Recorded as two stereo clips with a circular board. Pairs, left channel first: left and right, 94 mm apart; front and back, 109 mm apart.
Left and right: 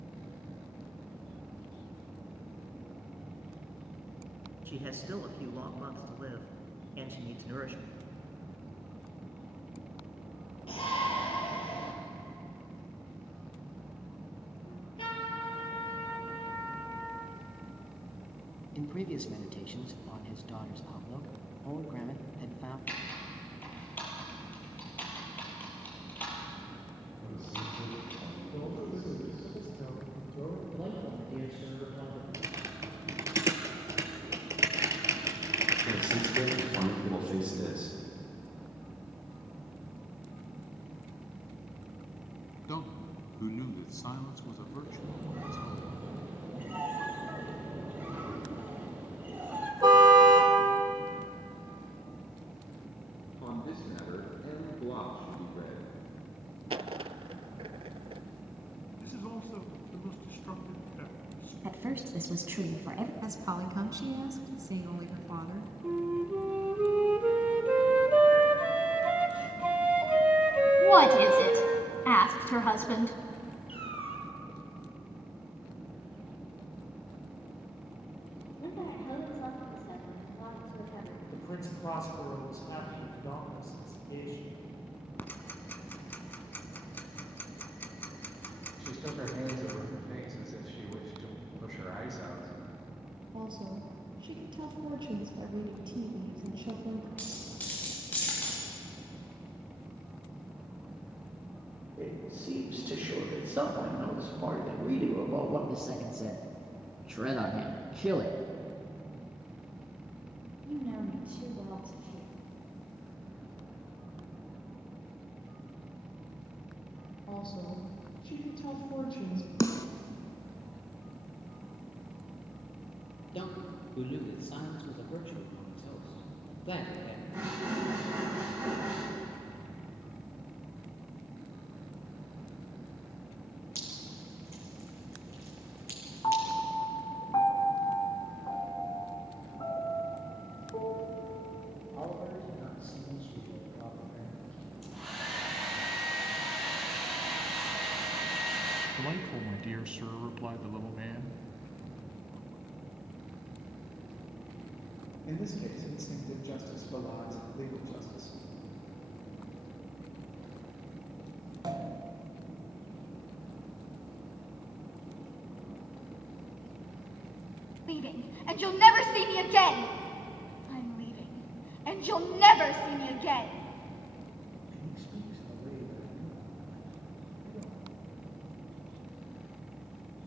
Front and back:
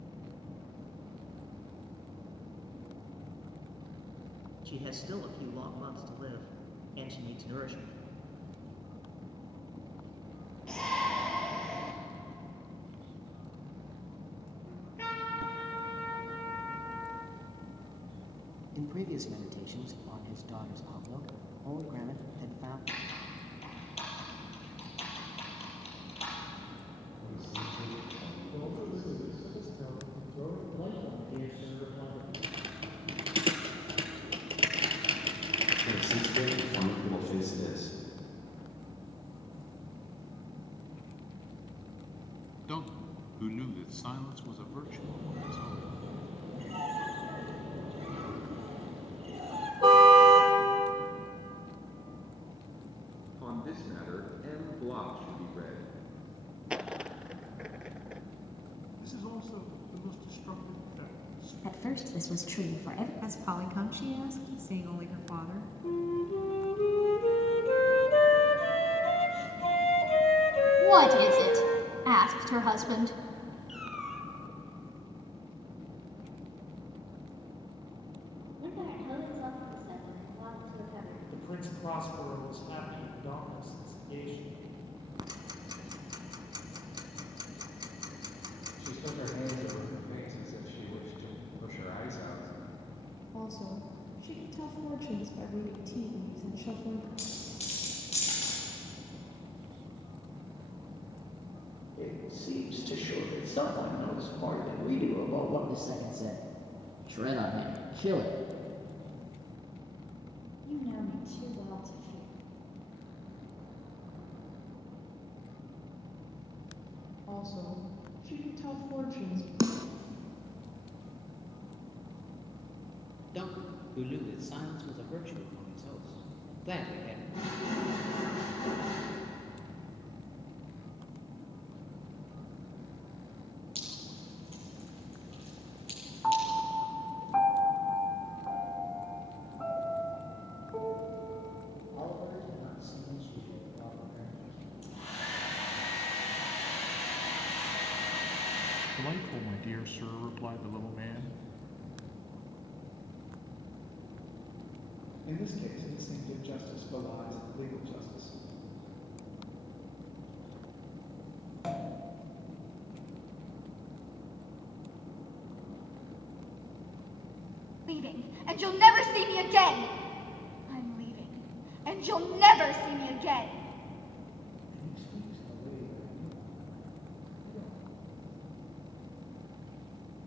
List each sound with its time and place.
4.7 s a man speaking: 150° right, 2 m
10.7 s a shout: 85° left, 4 m
14.7 s a trumpet: 70° left, 4 m
18.8 s a man speaking: 155° left, 1.3 m
22.9 s typing on a keyboard: 20° left, 5 m
27.2 s a man speaking: 30° right, 7.5 m
28.5 s a man speaking: 55° left, 5.5 m
30.7 s a man speaking: 10° right, 4.5 m
32.3 s typing on a keyboard: 145° right, 1.2 m
35.9 s a man speaking: 10° right, 6 m
42.7 s a man speaking: 75° left, 1.2 m
44.9 s a squeak: 160° right, 2.5 m
49.8 s a car horn: 135° right, 3.5 m
53.3 s a man speaking: 85° left, 2.0 m
56.7 s a dropped coin: 100° right, 0.6 m
59.0 s a man speaking: 25° left, 2 m
61.6 s a woman speaking: 40° right, 1.4 m
63.2 s a woman speaking: 120° right, 1.7 m
65.8 s a flute: 15° right, 1.8 m
70.8 s a woman speaking: 150° left, 1.3 m
73.7 s a cat meowing: 95° left, 2 m
78.6 s a woman speaking: 140° left, 5.5 m
81.2 s a man speaking: 40° left, 5.5 m
85.2 s ticking: 150° left, 1.3 m
88.8 s a man speaking: straight ahead, 7 m
93.3 s a woman speaking: 60° right, 4 m
97.2 s a dropped coin: 15° left, 8 m
102.0 s a man speaking: 20° right, 6.5 m
105.7 s a man speaking: 170° right, 1.6 m
110.7 s a woman speaking: 15° right, 5.5 m
117.3 s a woman speaking: 60° left, 6 m
119.6 s a snare drum: 135° left, 1.1 m
123.3 s a man speaking: 90° left, 3.5 m
127.3 s sawing: 15° right, 9.5 m
133.8 s dripping: 150° right, 3.5 m
136.2 s a piano: 90° left, 2 m
141.9 s a man speaking: 15° left, 7.5 m
144.8 s a hair dryer: straight ahead, 6 m
149.0 s a man speaking: 30° right, 1.1 m
155.3 s a man speaking: 35° left, 5.5 m
161.6 s a pop: 95° right, 1.6 m
167.9 s a shout: 135° left, 1.0 m
174.7 s a man speaking: 35° right, 3 m